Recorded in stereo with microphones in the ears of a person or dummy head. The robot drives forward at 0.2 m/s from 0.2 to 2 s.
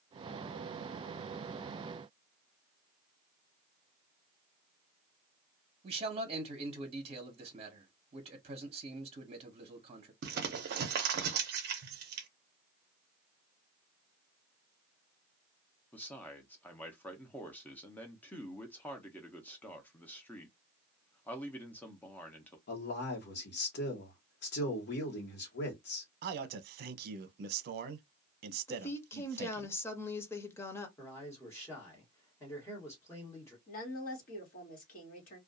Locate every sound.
5.8 s a man speaking: 30° right (ahead or behind), 0.9 m
10.2 s crumpling: 55° right (ahead or behind), 0.5 m
15.9 s a man speaking: 10° left (ahead or behind), 0.7 m
22.7 s a man speaking: 60° left (ahead or behind), 1.2 m
26.2 s a man speaking: 65° right (ahead or behind), 0.6 m
28.7 s a woman speaking: 15° left (ahead or behind), 0.6 m
31.0 s a man speaking: 20° left (ahead or behind), 1.4 m
33.7 s a woman speaking: 50° left (ahead or behind), 1.5 m